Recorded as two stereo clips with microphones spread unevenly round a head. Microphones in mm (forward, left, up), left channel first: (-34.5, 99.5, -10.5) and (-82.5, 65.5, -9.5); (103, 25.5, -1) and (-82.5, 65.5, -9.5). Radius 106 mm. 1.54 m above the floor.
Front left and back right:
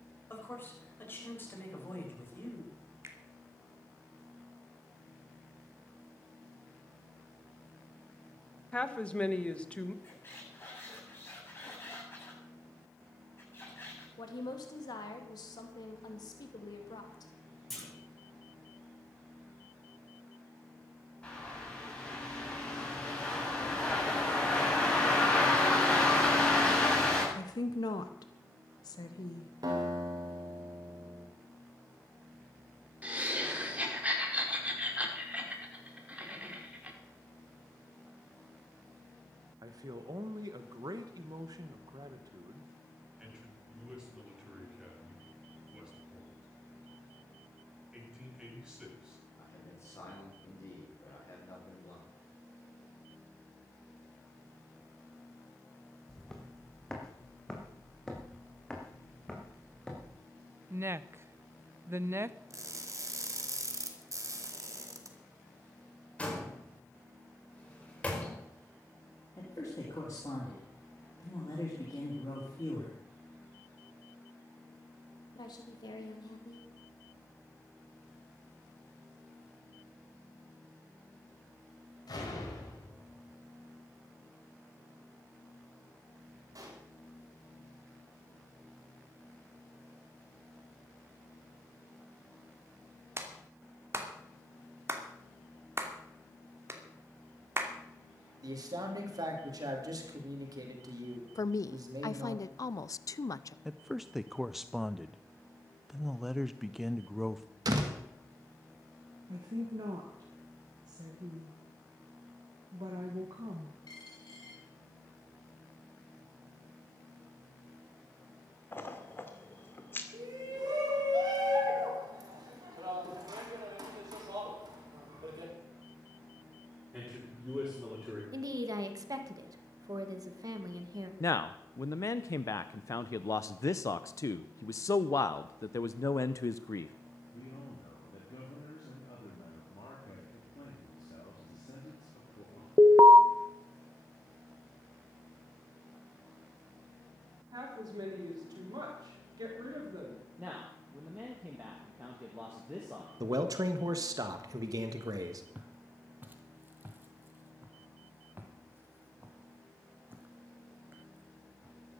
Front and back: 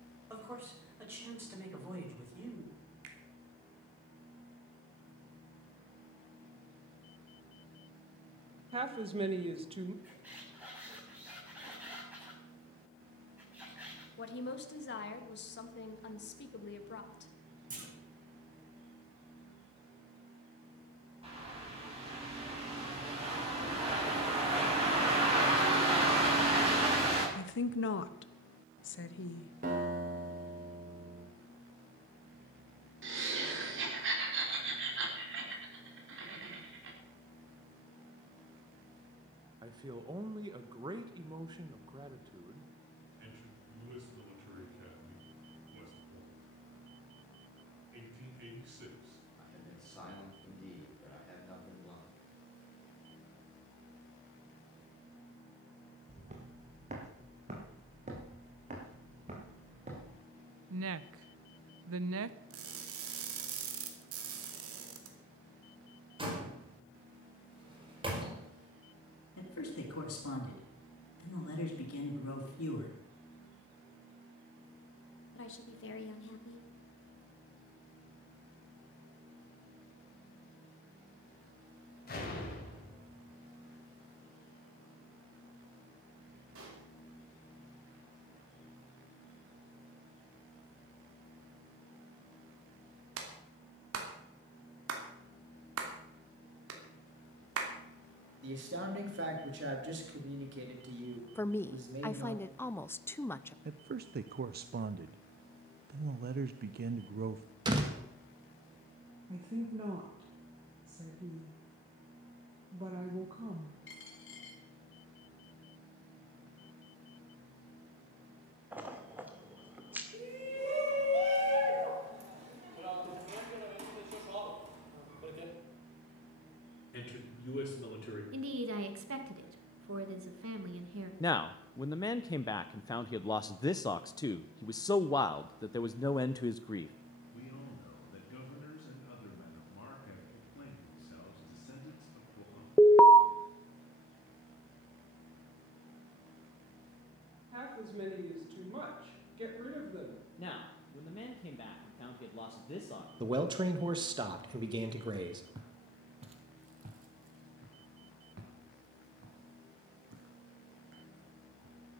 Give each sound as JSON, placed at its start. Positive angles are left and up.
{"t": 0.3, "sound": "a man speaking", "azimuth_deg": 90, "distance_m": 7.5}
{"t": 3.0, "sound": "a finger snap", "azimuth_deg": 175, "distance_m": 3.0}
{"t": 8.7, "sound": "a woman speaking", "azimuth_deg": 105, "distance_m": 1.8}
{"t": 10.0, "sound": "a squeak", "azimuth_deg": 85, "distance_m": 8.5}
{"t": 14.2, "sound": "a woman speaking", "azimuth_deg": 15, "distance_m": 2.0}
{"t": 17.7, "sound": "a clunk", "azimuth_deg": 120, "distance_m": 9.0}
{"t": 21.2, "sound": "a bird", "azimuth_deg": 110, "distance_m": 7.5}
{"t": 27.4, "sound": "a woman speaking", "azimuth_deg": 10, "distance_m": 1.1}
{"t": 29.6, "sound": "a guitar", "azimuth_deg": -135, "distance_m": 3.5}
{"t": 33.0, "sound": "laughter", "azimuth_deg": 150, "distance_m": 5.5}
{"t": 39.6, "sound": "a man speaking", "azimuth_deg": -120, "distance_m": 1.1}
{"t": 43.2, "sound": "a man speaking", "azimuth_deg": 140, "distance_m": 9.0}
{"t": 49.4, "sound": "a man speaking", "azimuth_deg": 75, "distance_m": 6.5}
{"t": 56.1, "sound": "footsteps", "azimuth_deg": 120, "distance_m": 3.0}
{"t": 60.7, "sound": "a woman speaking", "azimuth_deg": 170, "distance_m": 0.9}
{"t": 62.5, "sound": "crushing", "azimuth_deg": -170, "distance_m": 2.5}
{"t": 66.2, "sound": "a door slam", "azimuth_deg": 105, "distance_m": 5.0}
{"t": 69.4, "sound": "a man speaking", "azimuth_deg": -30, "distance_m": 3.0}
{"t": 75.3, "sound": "a woman speaking", "azimuth_deg": 5, "distance_m": 2.5}
{"t": 82.1, "sound": "an explosion", "azimuth_deg": 25, "distance_m": 5.0}
{"t": 86.5, "sound": "a pop", "azimuth_deg": -160, "distance_m": 4.0}
{"t": 93.2, "sound": "a clap", "azimuth_deg": 170, "distance_m": 3.0}
{"t": 98.4, "sound": "a man speaking", "azimuth_deg": -150, "distance_m": 3.5}
{"t": 101.3, "sound": "a woman speaking", "azimuth_deg": 65, "distance_m": 0.5}
{"t": 103.7, "sound": "a man speaking", "azimuth_deg": 130, "distance_m": 0.6}
{"t": 107.7, "sound": "a door slam", "azimuth_deg": -120, "distance_m": 1.6}
{"t": 109.3, "sound": "a woman speaking", "azimuth_deg": -120, "distance_m": 1.9}
{"t": 113.9, "sound": "a dropped coin", "azimuth_deg": 5, "distance_m": 5.0}
{"t": 118.7, "sound": "a splash", "azimuth_deg": 85, "distance_m": 2.0}
{"t": 120.1, "sound": "a shout", "azimuth_deg": -130, "distance_m": 4.0}
{"t": 126.9, "sound": "a man speaking", "azimuth_deg": -65, "distance_m": 3.0}
{"t": 128.3, "sound": "a woman speaking", "azimuth_deg": -160, "distance_m": 2.0}
{"t": 131.2, "sound": "a man speaking", "azimuth_deg": 55, "distance_m": 0.6}
{"t": 137.3, "sound": "a man speaking", "azimuth_deg": -5, "distance_m": 2.5}
{"t": 142.8, "sound": "an alarm", "azimuth_deg": -95, "distance_m": 0.7}
{"t": 147.5, "sound": "a woman speaking", "azimuth_deg": -125, "distance_m": 4.0}
{"t": 150.4, "sound": "a man speaking", "azimuth_deg": -75, "distance_m": 1.3}
{"t": 153.2, "sound": "a man speaking", "azimuth_deg": -120, "distance_m": 1.3}
{"t": 155.6, "sound": "footsteps", "azimuth_deg": -135, "distance_m": 1.7}